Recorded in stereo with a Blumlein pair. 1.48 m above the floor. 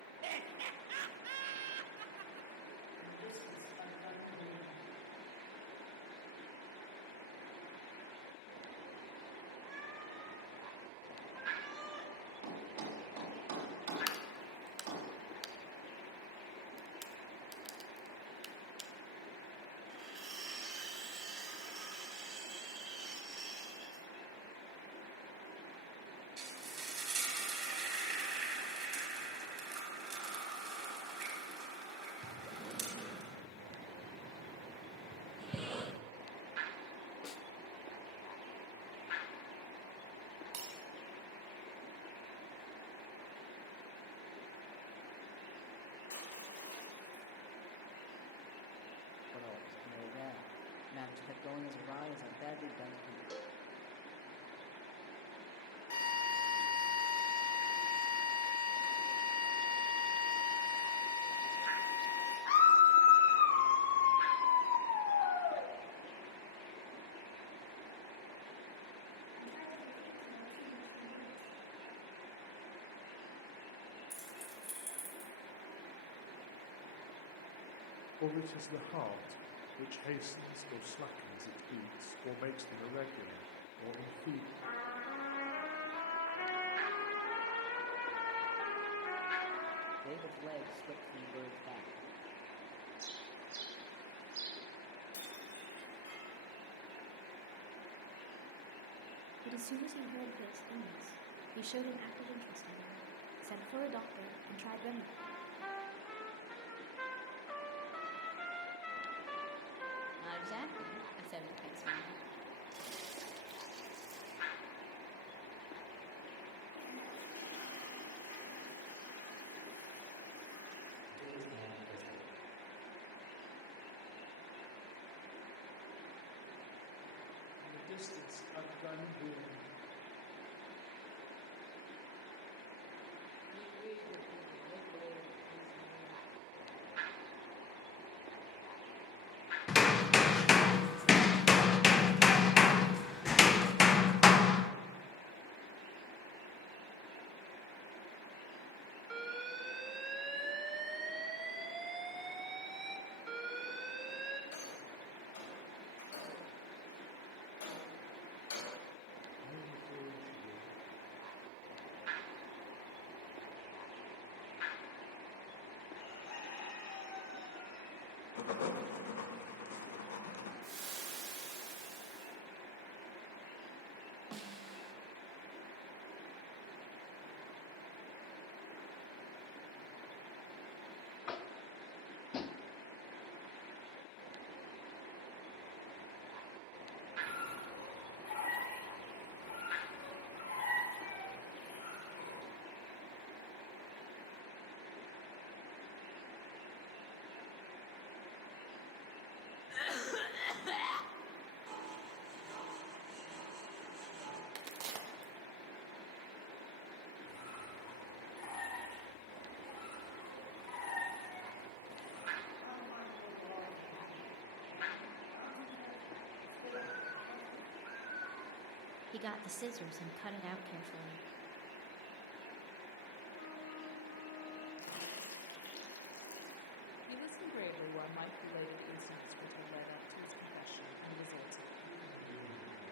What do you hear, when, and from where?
0.2 s laughter: 55° right, 0.6 m
3.0 s a woman speaking: 55° left, 3.5 m
9.6 s a cat meowing: 25° right, 2.5 m
12.4 s a thud: 60° right, 3 m
14.1 s a crack: 10° right, 0.7 m
19.9 s cutlery clinking: 25° right, 3 m
26.4 s frying: 20° right, 2.5 m
32.2 s breathing: 10° right, 1.0 m
37.2 s a snare drum: 30° left, 0.7 m
40.5 s breaking glass: 50° right, 4 m
46.1 s crushing: 70° left, 5 m
49.3 s a man speaking: 35° left, 0.9 m
53.3 s a cowbell: 10° right, 0.7 m
55.9 s a drill: 60° left, 4 m
62.5 s a scream: 55° left, 0.8 m
69.4 s a woman speaking: 55° left, 3.5 m
74.1 s keys jangling: straight ahead, 1.5 m
78.2 s a man speaking: 55° left, 0.6 m
84.6 s a trumpet: 55° left, 1.7 m
90.0 s a man speaking: 25° right, 0.9 m
93.0 s a bird: 60° right, 3.5 m
95.1 s dishes clattering: 65° left, 4 m
99.5 s a woman speaking: 50° right, 0.7 m
105.2 s a trumpet: 5° left, 1.3 m
110.2 s a woman speaking: straight ahead, 1.3 m
112.7 s a crack: 25° right, 2.5 m
116.7 s a toilet flushing: 70° left, 3 m
121.1 s a man speaking: 50° right, 3.5 m
127.6 s a woman speaking: 45° left, 1.2 m
133.5 s a woman speaking: 10° left, 1.6 m
139.7 s hammering: 20° left, 0.6 m
149.1 s an alarm: 15° right, 1.2 m
154.5 s a rattle: 60° left, 3.5 m
159.4 s a man speaking: 25° left, 1.1 m
166.0 s a bird: 50° left, 3 m
168.3 s writing: 60° left, 1.0 m
170.6 s frying: 40° right, 2.5 m
174.3 s a snare drum: 25° right, 0.6 m
181.3 s tapping: 30° left, 0.6 m
187.2 s a squeak: 70° left, 3 m
199.7 s a cough: 25° left, 0.7 m
201.7 s dishes clattering: 35° right, 3 m
204.6 s a crack: 45° right, 1.3 m
207.2 s a squeak: 45° left, 3 m
212.6 s a man speaking: 65° left, 2.0 m
216.7 s a bird: 35° right, 2.5 m
219.1 s a woman speaking: 20° right, 0.8 m
223.3 s a flute: 70° left, 4.5 m
224.8 s a crack: 65° left, 1.6 m
227.1 s a woman speaking: 65° left, 0.5 m
231.8 s a man speaking: 70° left, 4.5 m